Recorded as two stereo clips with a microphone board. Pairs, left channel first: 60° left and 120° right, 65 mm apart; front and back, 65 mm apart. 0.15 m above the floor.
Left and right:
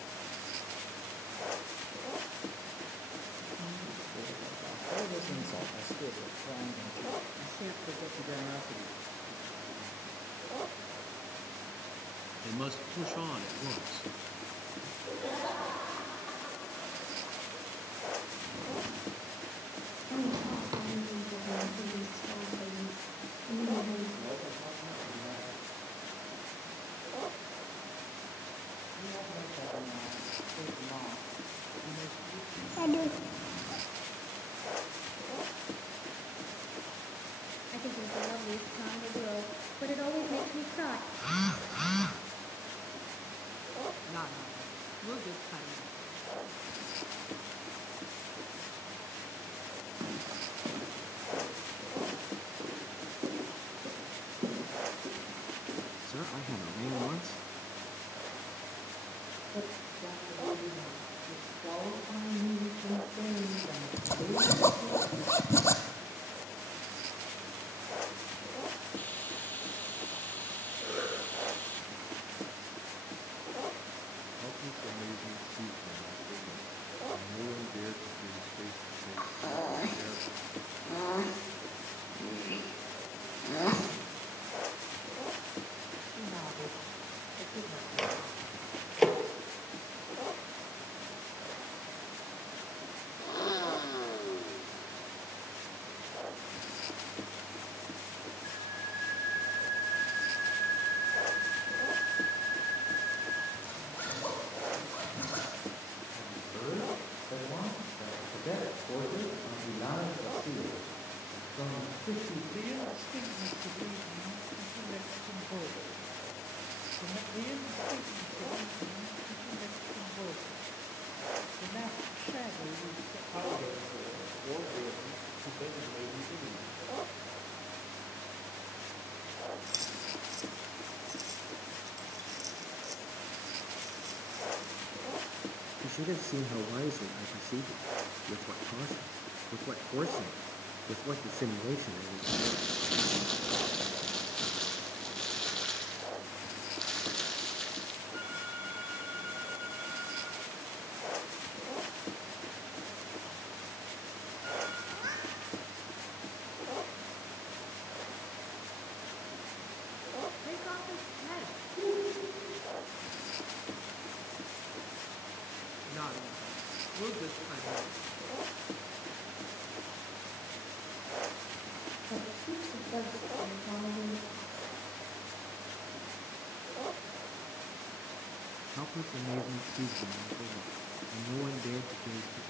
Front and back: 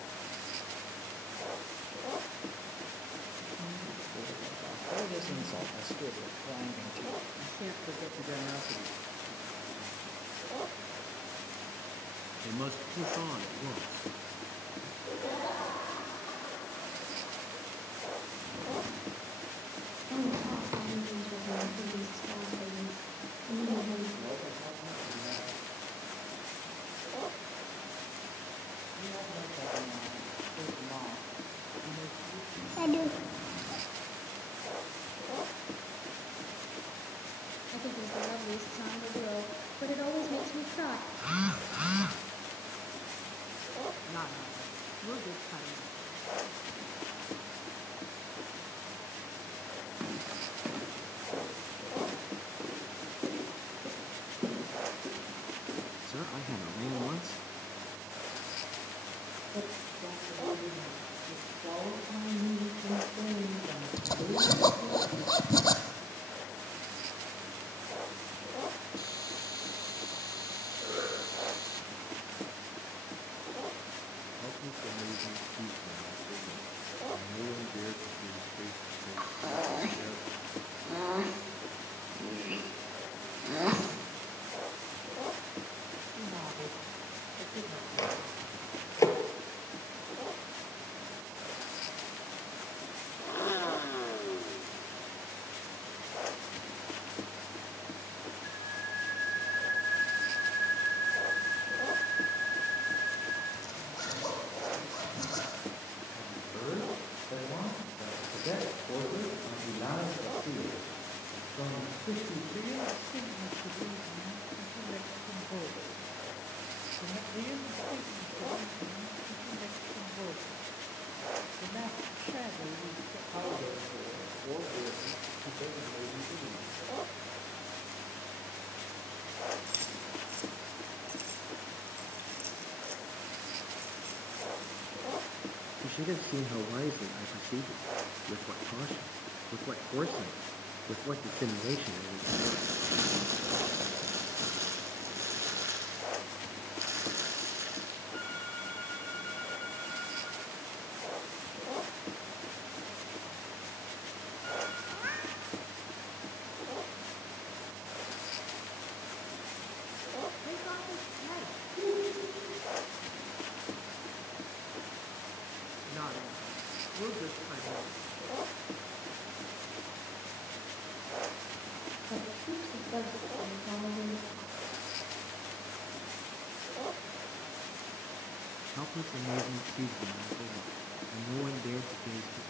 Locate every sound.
3.4 s a woman speaking: 120° right, 4.5 m; by 5.7 s 110° right, 6 m
4.7 s a man speaking: 100° left, 2.5 m
7.4 s a man speaking: 140° right, 2 m
12.4 s a man speaking: 170° left, 1.5 m
14.8 s laughter: 20° right, 6 m
18.5 s a drawer: 135° right, 5.5 m
20.1 s a woman speaking: 95° left, 7 m
24.2 s a man speaking: 155° right, 8 m
29.0 s a woman speaking: 70° left, 6.5 m
32.6 s a child speaking: 60° left, 0.7 m
37.7 s a woman speaking: straight ahead, 2.5 m
41.1 s a phone buzzing: 135° left, 0.6 m
44.1 s a woman speaking: straight ahead, 1.4 m
50.0 s footsteps: 105° right, 6.5 m
56.1 s a man speaking: 115° left, 1.1 m
59.5 s a woman speaking: 150° left, 6 m
64.0 s a zipper: 15° left, 1.5 m
69.0 s frying: straight ahead, 1.7 m
70.8 s a cough: 155° left, 4 m
74.4 s a man speaking: 50° right, 1.9 m
79.2 s breathing: 110° left, 4 m
86.0 s a woman speaking: 140° left, 7 m
88.0 s a microwave: 25° right, 2.5 m
93.2 s a blender: 50° left, 0.9 m
98.4 s a flute: 70° left, 10 m
103.5 s a zipper: 5° right, 8.5 m
106.2 s a man speaking: 25° left, 7 m
112.5 s a man speaking: 45° right, 4 m
117.3 s a man speaking: 120° left, 3.5 m
123.3 s a man speaking: straight behind, 5.5 m
129.7 s keys jangling: 130° right, 2.5 m
135.8 s a man speaking: 125° right, 1.5 m
142.2 s crumpling: 135° left, 6 m
148.1 s a phone ringing: 60° right, 3 m
154.9 s a cat meowing: 125° right, 4.5 m
160.4 s a woman speaking: 5° right, 2 m
161.8 s a shout: 160° left, 6 m
165.9 s a woman speaking: 150° left, 2.0 m
172.1 s a woman speaking: 70° left, 6 m
178.8 s a man speaking: 140° right, 1.0 m